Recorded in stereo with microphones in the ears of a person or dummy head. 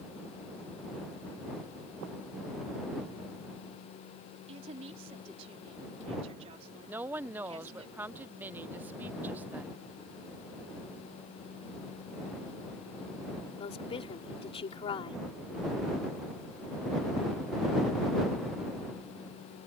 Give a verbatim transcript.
Antonis sent it to me, answered Jocelyn. No one knows Guess what prompted Minnie to speak just then. Most bitterly did she cry.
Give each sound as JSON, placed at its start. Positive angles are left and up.
{"t": 4.5, "sound": "a woman speaking", "side_deg": -30}
{"t": 6.9, "sound": "a woman speaking", "side_deg": -10}
{"t": 13.6, "sound": "a woman speaking", "side_deg": 30}